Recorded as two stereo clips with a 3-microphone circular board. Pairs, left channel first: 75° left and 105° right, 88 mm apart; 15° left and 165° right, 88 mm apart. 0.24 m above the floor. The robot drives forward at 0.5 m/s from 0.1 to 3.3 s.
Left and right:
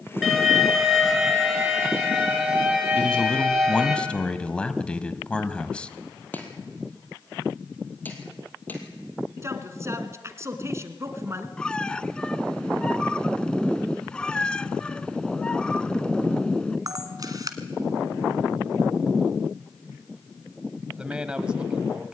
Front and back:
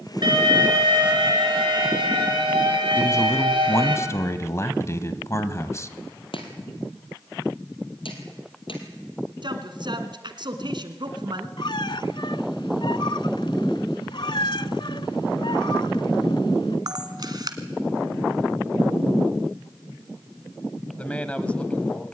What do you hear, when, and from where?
0.2 s an alarm: 170° left, 5 m
3.0 s a man speaking: 5° left, 1.2 m; by 5.9 s 10° left, 1.1 m
6.3 s chopping: 5° left, 3 m
9.4 s a man speaking: 155° right, 2.5 m
11.6 s a squeak: 5° right, 0.6 m
16.9 s a camera shutter: 140° right, 1.9 m
21.0 s a man speaking: 40° right, 1.0 m